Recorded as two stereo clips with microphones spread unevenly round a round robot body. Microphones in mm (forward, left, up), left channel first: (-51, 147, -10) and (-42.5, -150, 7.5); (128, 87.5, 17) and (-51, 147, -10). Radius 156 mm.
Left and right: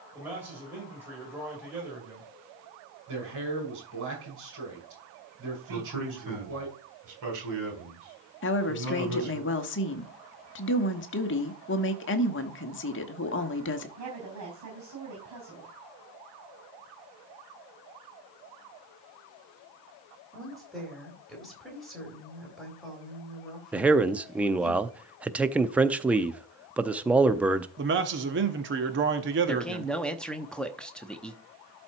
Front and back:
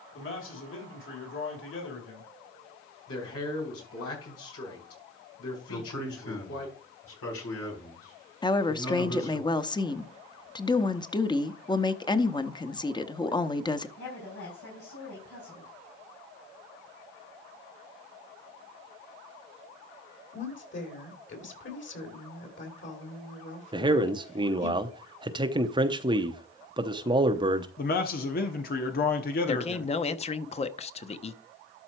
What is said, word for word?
The masses of infantry are drawing together again. Their hair was black and straight. Their features were quite... especially Evans. However strange it may well seem, to do one's duty will make anyone conceited who only does it. Nevertheless, I was sorely puzzled. Once there, it was pretty certain that by following the road... The herons, meanwhile, had taken French leave, but the smaller birds... The masses of infantry are drawing together. There came again. No answering clicks to the e...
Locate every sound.
0.1 s a man speaking: 5° right, 3 m
3.1 s a man speaking: 35° right, 5 m
5.7 s a man speaking: 40° right, 4 m
8.4 s a woman speaking: 50° left, 1.0 m
14.0 s a woman speaking: 45° right, 4 m
20.3 s a woman speaking: 5° left, 3 m
23.7 s a man speaking: 175° right, 0.6 m
27.8 s a man speaking: 50° right, 0.8 m
29.5 s a man speaking: 15° left, 0.7 m